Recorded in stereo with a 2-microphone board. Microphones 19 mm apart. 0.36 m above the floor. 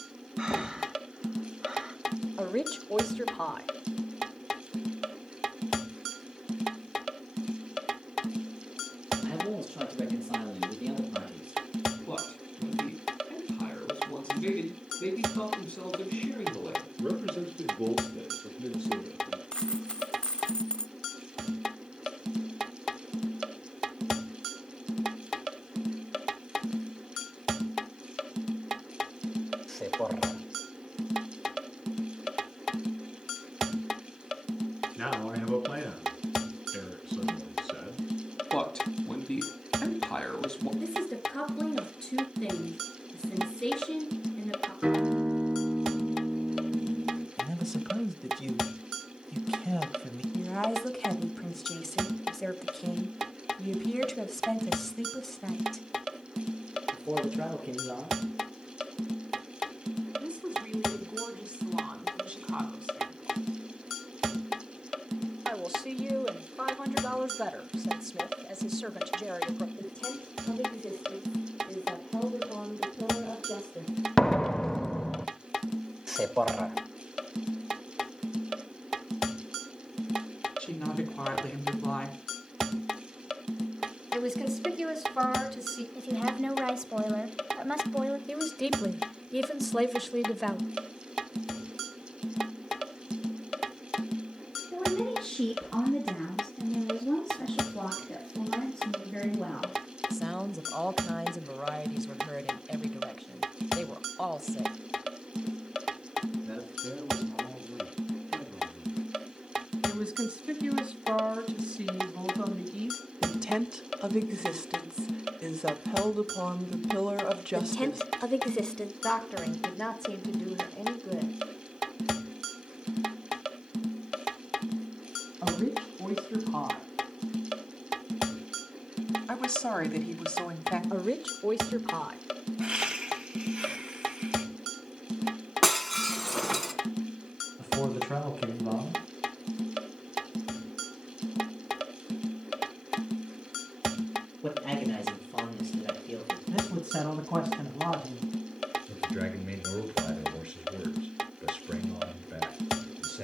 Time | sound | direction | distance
0.4 | breathing | 45° right (ahead or behind) | 1.9 m
2.4 | a woman speaking | 30° left (ahead or behind) | 1.1 m
9.2 | a man speaking | 65° right (ahead or behind) | 7.5 m
12.1 | a man speaking | 70° left (ahead or behind) | 7.5 m
17.0 | a man speaking | 70° right (ahead or behind) | 7 m
19.5 | a dropped coin | 45° left (ahead or behind) | 0.7 m
29.7 | a man speaking | 20° left (ahead or behind) | 0.8 m
35.0 | a man speaking | 25° right (ahead or behind) | 5 m
38.5 | a man speaking | 40° left (ahead or behind) | 2 m
40.8 | a woman speaking | 35° left (ahead or behind) | 6.5 m
44.8 | a guitar | 65° right (ahead or behind) | 5.5 m
47.4 | a man speaking | 20° right (ahead or behind) | 1.8 m
50.3 | a woman speaking | 15° left (ahead or behind) | 2 m
56.9 | a man speaking | 65° right (ahead or behind) | 7.5 m
60.2 | a woman speaking | 70° right (ahead or behind) | 3 m
65.5 | a woman speaking | 30° right (ahead or behind) | 1.4 m
69.8 | a woman speaking | 60° left (ahead or behind) | 9.5 m
74.2 | a door slam | 30° left (ahead or behind) | 0.5 m
76.1 | a man speaking | 20° right (ahead or behind) | 1.2 m
80.6 | a woman speaking | 55° left (ahead or behind) | 4 m
84.1 | a woman speaking | 20° right (ahead or behind) | 3 m
86.0 | a woman speaking | 45° right (ahead or behind) | 1.5 m
88.3 | a woman speaking | centre (ahead or behind) | 1.1 m
94.7 | a woman speaking | 40° left (ahead or behind) | 5 m
100.1 | a woman speaking | 15° right (ahead or behind) | 1.1 m
106.5 | a man speaking | 70° right (ahead or behind) | 3.5 m
109.9 | a woman speaking | 65° right (ahead or behind) | 2.5 m
113.2 | a woman speaking | 45° right (ahead or behind) | 1.3 m
117.5 | a woman speaking | 40° left (ahead or behind) | 1.1 m
119.0 | a woman speaking | 35° left (ahead or behind) | 1.6 m
125.4 | a woman speaking | 65° right (ahead or behind) | 2.5 m
129.3 | a woman speaking | 50° left (ahead or behind) | 1.9 m
130.9 | a woman speaking | 20° right (ahead or behind) | 0.8 m
132.6 | laughter | 55° right (ahead or behind) | 2 m
135.6 | breaking glass | 5° left (ahead or behind) | 2.0 m
137.6 | a man speaking | 15° right (ahead or behind) | 3 m
144.4 | a man speaking | 30° left (ahead or behind) | 7.5 m
146.5 | a man speaking | 65° right (ahead or behind) | 2 m
148.9 | a man speaking | 75° right (ahead or behind) | 5.5 m